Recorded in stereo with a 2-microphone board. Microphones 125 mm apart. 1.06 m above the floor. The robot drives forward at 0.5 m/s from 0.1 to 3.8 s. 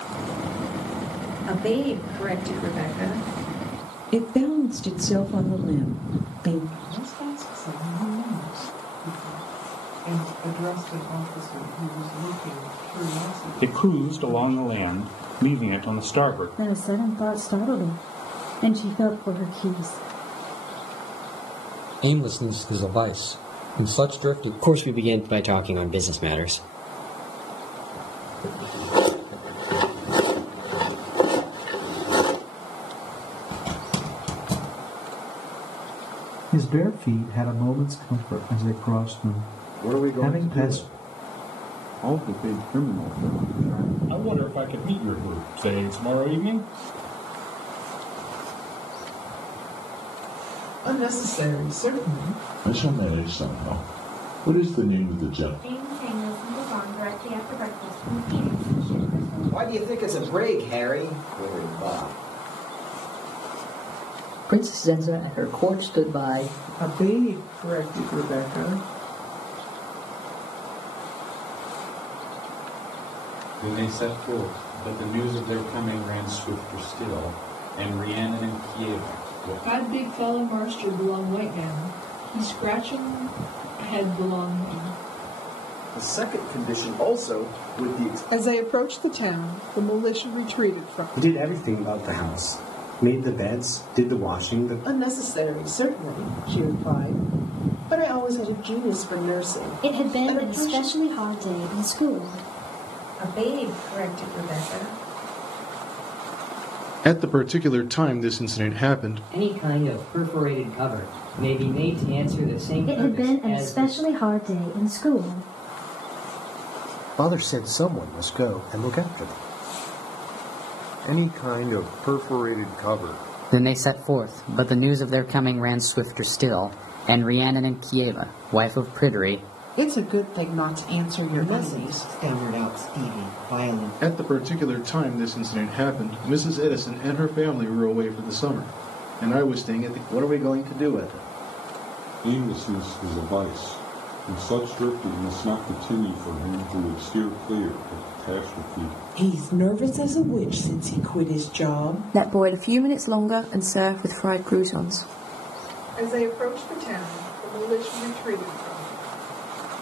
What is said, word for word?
A babe, corrected Rebecca. It balanced itself on the limb. And and addressed an officer who was looking curiosity. It cruised along the land, leaving it on the starboard. Then a sudden thought startled her, and she felt for her keys. Aimlessness is a vice, and such drifted. Of course, we began by talking on business matters. His bare feet had a moment's comfort as they crossed them. What are we going Having to passed... do? All the big criminals. I wonder if I could meet your group, say, tomorrow evening? Unnecessary, certainly. I shall manage somehow. What is the name of the gentleman? James Hangless in the barn directly after breakfast. Why do you think it's a brig, Harry? Queried Bob. Princess Zenza and her court stood by. A babe, corrected Rebecca. Then they set forth, but the news of their coming ran swifter still, and Rhiannon and Kieva. That big fellow Marster belong white man. He scratching head belong me. The second condition also would be... As they approached the town, the militia retreated from... He did everything about the house. Made the beds, did the washing, the... Unnecessary, certainly, she replied. But I always had a genius for nursing. It had been an especially hard day in school. A babe, corrected Rebecca. At the particular time this incident happened, any kind of perforated cover may be made to answer the same purpose. It had been an especially hard day in school. Father said someone must go and look after them. Any kind of perforated cover. Then they set forth, but the news of their coming ran swifter still, and Rhiannon and Kieva, wife of Pryderi. It's a good thing not to answer your message, stammered out Stevie, violent. At the particular time this incident happened, Missus Edison and her family were away for the summer, and I was staying at the... What are we going to do with it? Aimlessness is a vice, and such drifting must not continue for him who would steer clear of catastrophe. He's nervous as a witch since he quit his job. Let boil a few minutes longer and serve with fried croutons. As they approached the town, the militia retreated from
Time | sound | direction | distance
1.5 | a woman speaking | 5° right (ahead or behind) | 2.5 m
4.1 | a woman speaking | centre (ahead or behind) | 2 m
6.7 | a woman speaking | 50° right (ahead or behind) | 5.5 m
13.6 | a man speaking | 55° left (ahead or behind) | 1.0 m
16.6 | a woman speaking | 35° left (ahead or behind) | 0.8 m
22.0 | a man speaking | 45° right (ahead or behind) | 0.7 m
24.6 | a man speaking | 65° right (ahead or behind) | 0.6 m
28.4 | a drawer | 40° left (ahead or behind) | 1.1 m
33.5 | a zipper | 40° left (ahead or behind) | 2.5 m
36.5 | a man speaking | 35° left (ahead or behind) | 1.1 m
39.8 | a man speaking | 35° left (ahead or behind) | 2 m
42.0 | a man speaking | 20° right (ahead or behind) | 1.1 m
44.1 | a man speaking | 80° right | 1.2 m
50.9 | a woman speaking | 55° right (ahead or behind) | 4 m
52.6 | a man speaking | 45° right (ahead or behind) | 1.3 m
55.6 | a woman speaking | 45° right (ahead or behind) | 6 m
59.5 | a man speaking | 15° right (ahead or behind) | 4.5 m
64.5 | a man speaking | 30° right (ahead or behind) | 1.6 m
66.8 | a woman speaking | 25° left (ahead or behind) | 1.8 m
73.6 | a man speaking | 30° right (ahead or behind) | 6.5 m
79.6 | a woman speaking | 65° right (ahead or behind) | 3.5 m
86.0 | a man speaking | 20° left (ahead or behind) | 3.5 m
88.3 | a woman speaking | 50° left (ahead or behind) | 0.7 m
91.2 | a man speaking | 25° left (ahead or behind) | 2.5 m
94.8 | a woman speaking | 45° left (ahead or behind) | 1.9 m
99.8 | a woman speaking | 45° right (ahead or behind) | 2.0 m
103.2 | a woman speaking | 5° right (ahead or behind) | 4.5 m
107.0 | a man speaking | 5° left (ahead or behind) | 0.6 m
109.3 | a man speaking | 45° right (ahead or behind) | 2.5 m
112.9 | a woman speaking | 10° left (ahead or behind) | 1.4 m
117.2 | a man speaking | 30° left (ahead or behind) | 0.7 m
121.0 | a man speaking | 30° left (ahead or behind) | 0.6 m
123.5 | a man speaking | 25° right (ahead or behind) | 0.5 m
129.8 | a woman speaking | 40° left (ahead or behind) | 1.7 m
131.3 | a man speaking | 75° right (ahead or behind) | 1.1 m
134.0 | a man speaking | 10° right (ahead or behind) | 1.5 m
140.1 | a man speaking | 15° right (ahead or behind) | 1.6 m
142.2 | a man speaking | 40° right (ahead or behind) | 1.3 m
149.2 | a woman speaking | 65° left (ahead or behind) | 1.6 m
152.1 | a woman speaking | 20° right (ahead or behind) | 0.5 m
156.0 | a woman speaking | 5° left (ahead or behind) | 4.5 m